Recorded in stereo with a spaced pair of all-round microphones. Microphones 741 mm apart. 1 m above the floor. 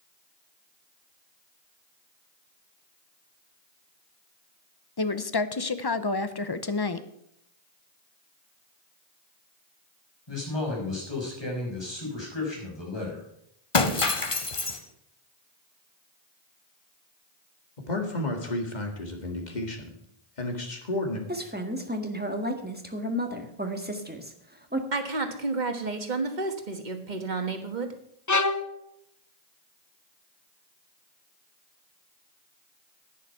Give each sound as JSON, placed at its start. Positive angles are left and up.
{"t": 5.0, "sound": "a woman speaking", "side_deg": 35, "distance_m": 0.8}
{"t": 10.3, "sound": "a man speaking", "side_deg": 35, "distance_m": 5.5}
{"t": 13.7, "sound": "breaking glass", "side_deg": 45, "distance_m": 1.3}
{"t": 17.8, "sound": "a man speaking", "side_deg": 75, "distance_m": 2.0}
{"t": 21.3, "sound": "a woman speaking", "side_deg": -15, "distance_m": 1.6}
{"t": 24.9, "sound": "a woman speaking", "side_deg": -80, "distance_m": 1.5}
{"t": 28.3, "sound": "a violin", "side_deg": 25, "distance_m": 0.6}